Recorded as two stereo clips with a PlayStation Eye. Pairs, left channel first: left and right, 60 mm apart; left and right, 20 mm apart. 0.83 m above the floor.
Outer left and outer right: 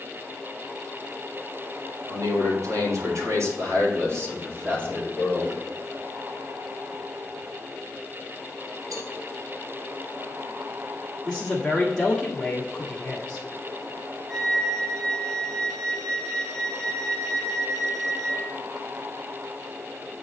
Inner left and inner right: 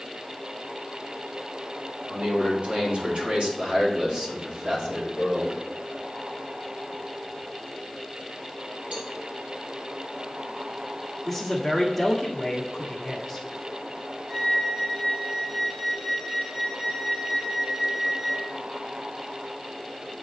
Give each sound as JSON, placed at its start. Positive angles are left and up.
{"t": 2.1, "sound": "a man speaking", "side_deg": -70, "distance_m": 2.5}
{"t": 8.9, "sound": "a cowbell", "side_deg": -70, "distance_m": 3.5}
{"t": 11.2, "sound": "a man speaking", "side_deg": -5, "distance_m": 1.4}
{"t": 14.3, "sound": "a flute", "side_deg": 5, "distance_m": 1.9}